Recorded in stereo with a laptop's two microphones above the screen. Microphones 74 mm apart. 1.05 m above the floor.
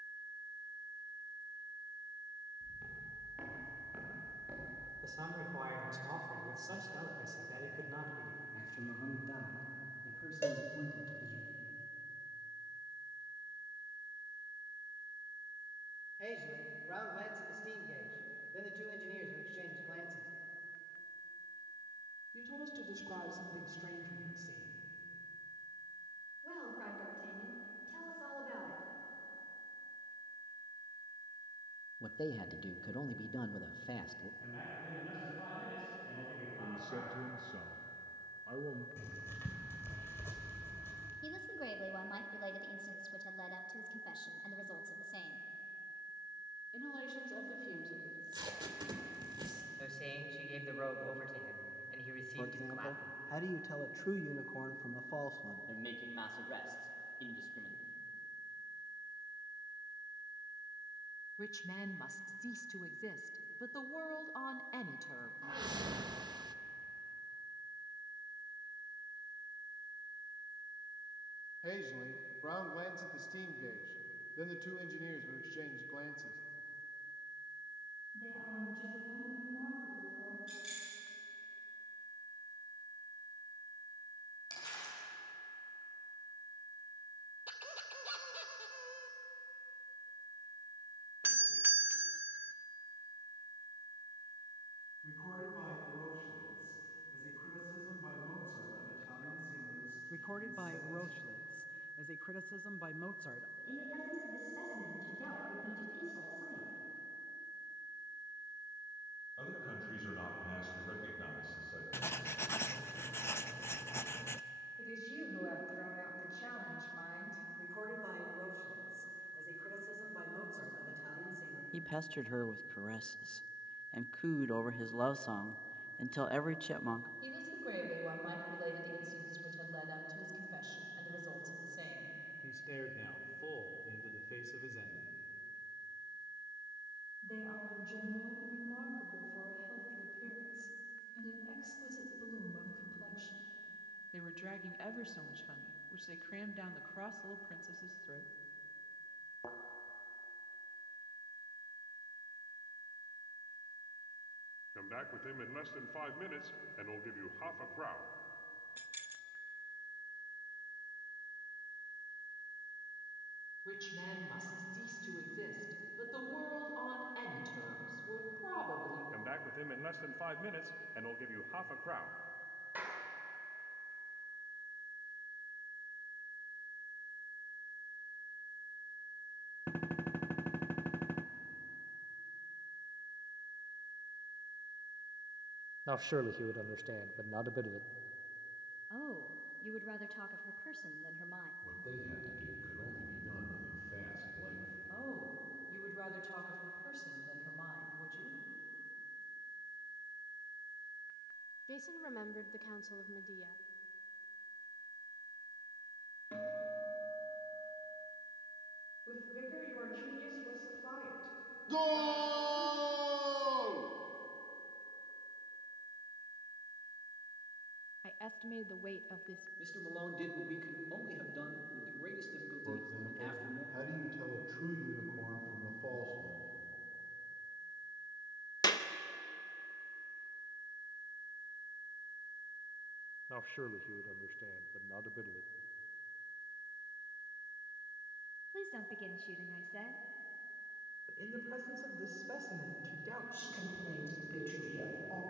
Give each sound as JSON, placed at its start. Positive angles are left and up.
{"t": 2.6, "sound": "footsteps", "side_deg": -15, "distance_m": 8.5}
{"t": 5.0, "sound": "a man speaking", "side_deg": -60, "distance_m": 4.0}
{"t": 8.5, "sound": "a man speaking", "side_deg": 60, "distance_m": 2.5}
{"t": 10.4, "sound": "a cowbell", "side_deg": 35, "distance_m": 2.5}
{"t": 16.2, "sound": "a man speaking", "side_deg": 25, "distance_m": 4.5}
{"t": 22.3, "sound": "a woman speaking", "side_deg": -60, "distance_m": 4.0}
{"t": 26.4, "sound": "a woman speaking", "side_deg": -20, "distance_m": 4.0}
{"t": 32.0, "sound": "a man speaking", "side_deg": 80, "distance_m": 1.0}
{"t": 34.4, "sound": "a man speaking", "side_deg": 85, "distance_m": 7.5}
{"t": 36.6, "sound": "a man speaking", "side_deg": -65, "distance_m": 1.2}
{"t": 39.0, "sound": "writing", "side_deg": 30, "distance_m": 2.0}
{"t": 41.2, "sound": "a woman speaking", "side_deg": 75, "distance_m": 1.9}
{"t": 46.7, "sound": "a woman speaking", "side_deg": 80, "distance_m": 3.0}
{"t": 48.0, "sound": "tape being pulled", "side_deg": -85, "distance_m": 2.5}
{"t": 49.8, "sound": "a man speaking", "side_deg": 10, "distance_m": 4.5}
{"t": 52.4, "sound": "a man speaking", "side_deg": 50, "distance_m": 1.2}
{"t": 55.7, "sound": "a man speaking", "side_deg": 65, "distance_m": 2.5}
{"t": 61.4, "sound": "a woman speaking", "side_deg": 45, "distance_m": 0.9}
{"t": 65.4, "sound": "a whoosh", "side_deg": -75, "distance_m": 0.6}
{"t": 71.6, "sound": "a man speaking", "side_deg": 65, "distance_m": 1.8}
{"t": 78.1, "sound": "a woman speaking", "side_deg": 75, "distance_m": 6.0}
{"t": 80.5, "sound": "keys jangling", "side_deg": -10, "distance_m": 9.5}
{"t": 84.5, "sound": "crumpling", "side_deg": 65, "distance_m": 7.5}
{"t": 87.5, "sound": "a squeak", "side_deg": -20, "distance_m": 2.5}
{"t": 91.2, "sound": "a doorbell", "side_deg": -30, "distance_m": 0.5}
{"t": 95.0, "sound": "a man speaking", "side_deg": 25, "distance_m": 7.5}
{"t": 100.1, "sound": "a man speaking", "side_deg": 15, "distance_m": 0.6}
{"t": 103.6, "sound": "a woman speaking", "side_deg": 55, "distance_m": 7.5}
{"t": 109.4, "sound": "a man speaking", "side_deg": 80, "distance_m": 6.0}
{"t": 111.9, "sound": "writing", "side_deg": 35, "distance_m": 0.6}
{"t": 114.8, "sound": "a woman speaking", "side_deg": 50, "distance_m": 4.5}
{"t": 117.6, "sound": "a man speaking", "side_deg": -45, "distance_m": 4.5}
{"t": 121.7, "sound": "a man speaking", "side_deg": 15, "distance_m": 0.6}
{"t": 127.2, "sound": "a woman speaking", "side_deg": -65, "distance_m": 5.5}
{"t": 132.4, "sound": "a man speaking", "side_deg": 50, "distance_m": 2.5}
{"t": 137.2, "sound": "a woman speaking", "side_deg": 65, "distance_m": 4.0}
{"t": 144.1, "sound": "a woman speaking", "side_deg": -10, "distance_m": 1.2}
{"t": 149.4, "sound": "a thud", "side_deg": 45, "distance_m": 2.0}
{"t": 154.8, "sound": "a man speaking", "side_deg": -5, "distance_m": 2.0}
{"t": 158.8, "sound": "keys jangling", "side_deg": -25, "distance_m": 0.7}
{"t": 163.7, "sound": "a woman speaking", "side_deg": 75, "distance_m": 4.0}
{"t": 169.1, "sound": "a man speaking", "side_deg": -40, "distance_m": 1.6}
{"t": 172.8, "sound": "a clap", "side_deg": -25, "distance_m": 3.0}
{"t": 179.7, "sound": "a gunshot", "side_deg": 30, "distance_m": 0.6}
{"t": 185.9, "sound": "a man speaking", "side_deg": -60, "distance_m": 0.6}
{"t": 188.9, "sound": "a woman speaking", "side_deg": 15, "distance_m": 1.0}
{"t": 191.6, "sound": "a man speaking", "side_deg": 50, "distance_m": 5.0}
{"t": 194.9, "sound": "a woman speaking", "side_deg": 55, "distance_m": 5.5}
{"t": 201.7, "sound": "a woman speaking", "side_deg": 50, "distance_m": 0.7}
{"t": 206.3, "sound": "a guitar", "side_deg": 25, "distance_m": 3.0}
{"t": 209.1, "sound": "a woman speaking", "side_deg": 80, "distance_m": 6.0}
{"t": 211.7, "sound": "a shout", "side_deg": -75, "distance_m": 1.9}
{"t": 218.0, "sound": "a woman speaking", "side_deg": 25, "distance_m": 1.0}
{"t": 219.6, "sound": "a man speaking", "side_deg": 5, "distance_m": 2.5}
{"t": 222.7, "sound": "a man speaking", "side_deg": -85, "distance_m": 3.0}
{"t": 228.6, "sound": "a clap", "side_deg": 60, "distance_m": 1.1}
{"t": 233.3, "sound": "a man speaking", "side_deg": 30, "distance_m": 0.7}
{"t": 238.5, "sound": "a woman speaking", "side_deg": 15, "distance_m": 1.1}
{"t": 241.1, "sound": "a woman speaking", "side_deg": -45, "distance_m": 4.0}
{"t": 243.3, "sound": "a woman speaking", "side_deg": 30, "distance_m": 7.0}